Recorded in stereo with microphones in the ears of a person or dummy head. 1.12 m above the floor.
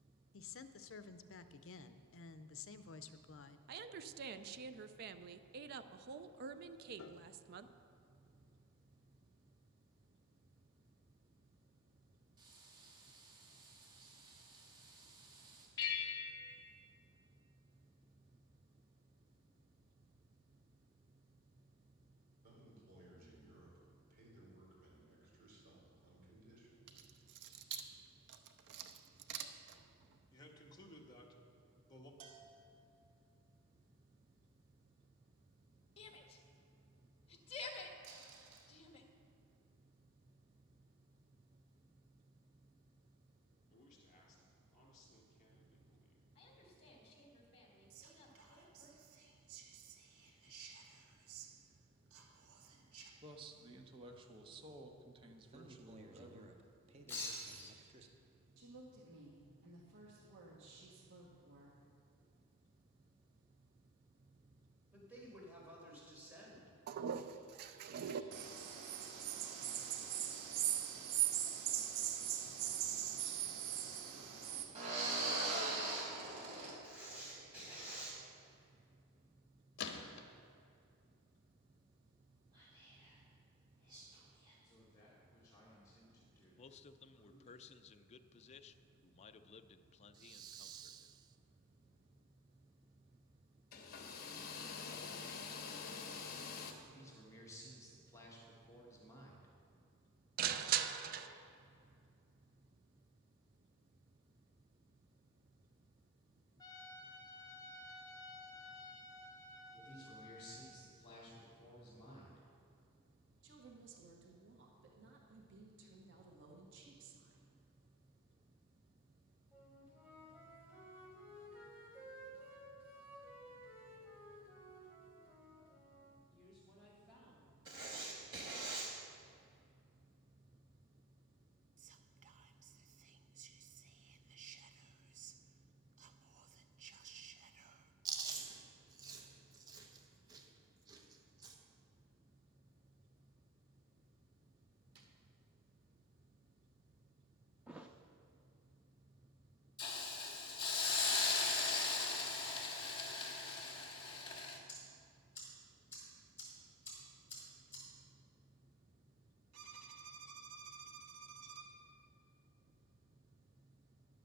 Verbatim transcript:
He sent the servants back again, and the same voice replied, I understand she and her family ate up a whole ermine cape last month. Had concluded that the law. Damn it! Damn it! Damn it! I wish to ask them. Honestly, can't believe. I understand she and her family ate up the things you see in the shadows are more than just. Thus, the intellectual soul contains virtually whatever. Pay their electricity. She looked at me. And the first words she spoke were, but they would have others to send. Most of them were persons in good position who might have lived in plenty and comfort. These were mere scenes that flashed before his mind. But these were mere scenes that flashed before his mind. Children must learn to walk, but not by being turned out alone in Cheapside. Here's what I found. Sometimes the things you see in the shadows are more than just shadow.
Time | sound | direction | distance
0.3 | a woman speaking | 60° left (ahead or behind) | 0.5 m
3.7 | a woman speaking | 50° right (ahead or behind) | 0.5 m
7.0 | a piano | 70° left (ahead or behind) | 0.5 m
12.4 | frying | 20° right (ahead or behind) | 2 m
15.8 | a bell | 30° left (ahead or behind) | 0.9 m
22.4 | a man speaking | 50° right (ahead or behind) | 4.5 m
26.9 | keys jangling | 55° right (ahead or behind) | 0.7 m
30.3 | a man speaking | 25° left (ahead or behind) | 1.5 m
32.2 | a bell | 40° right (ahead or behind) | 1.5 m
36.0 | a shout | 35° left (ahead or behind) | 1.5 m
38.0 | crumpling | 85° right | 4 m
43.7 | a man speaking | 40° left (ahead or behind) | 3.5 m
46.4 | a woman speaking | 30° left (ahead or behind) | 3 m
47.9 | whispering | 75° right (ahead or behind) | 2 m
53.2 | a man speaking | 25° right (ahead or behind) | 1.1 m
55.5 | a man speaking | 35° right (ahead or behind) | 0.9 m
57.1 | breaking glass | 15° left (ahead or behind) | 3 m
58.6 | a woman speaking | 70° right (ahead or behind) | 1.6 m
64.9 | a man speaking | 10° right (ahead or behind) | 4 m
66.9 | a toilet flushing | 50° right (ahead or behind) | 0.5 m
68.3 | a bird | 55° right (ahead or behind) | 1.3 m
74.8 | a drill | 40° right (ahead or behind) | 3.5 m
76.8 | writing | 5° right (ahead or behind) | 4.5 m
79.8 | a gunshot | 60° left (ahead or behind) | 0.9 m
82.5 | whispering | 25° right (ahead or behind) | 4 m
84.6 | a man speaking | 20° left (ahead or behind) | 1.9 m
86.6 | a man speaking | 35° left (ahead or behind) | 0.6 m
90.1 | a hiss | 25° right (ahead or behind) | 0.6 m
93.7 | a hair dryer | 50° left (ahead or behind) | 1.1 m
96.8 | a man speaking | 15° left (ahead or behind) | 1.5 m
100.4 | crushing | 45° right (ahead or behind) | 0.7 m
106.6 | a trumpet | 20° left (ahead or behind) | 1.3 m
109.7 | a man speaking | 35° left (ahead or behind) | 3 m
113.4 | a woman speaking | 60° right (ahead or behind) | 1.7 m
119.5 | a flute | 5° right (ahead or behind) | 3 m
126.3 | a woman speaking | 5° left (ahead or behind) | 2.5 m
127.7 | writing | 20° right (ahead or behind) | 1.0 m
131.8 | whispering | 40° right (ahead or behind) | 0.6 m
138.1 | chewing | 20° right (ahead or behind) | 1.3 m
144.9 | a drawer | 55° right (ahead or behind) | 1.7 m
147.7 | a thud | 5° right (ahead or behind) | 0.5 m
149.8 | a hiss | 25° left (ahead or behind) | 1.5 m
154.7 | ticking | 15° left (ahead or behind) | 4 m
159.5 | a violin | 85° right | 1.4 m